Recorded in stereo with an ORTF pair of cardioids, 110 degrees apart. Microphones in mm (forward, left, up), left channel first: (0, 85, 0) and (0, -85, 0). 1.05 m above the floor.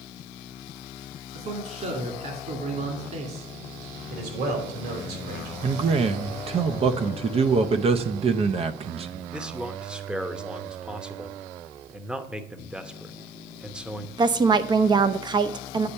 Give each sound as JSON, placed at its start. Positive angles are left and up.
{"t": 1.4, "sound": "a man speaking", "azimuth_deg": -50, "distance_m": 2.5}
{"t": 4.1, "sound": "a man speaking", "azimuth_deg": -65, "distance_m": 3.0}
{"t": 5.6, "sound": "a man speaking", "azimuth_deg": -35, "distance_m": 0.7}
{"t": 9.3, "sound": "a man speaking", "azimuth_deg": -5, "distance_m": 0.9}
{"t": 14.2, "sound": "a woman speaking", "azimuth_deg": -25, "distance_m": 0.7}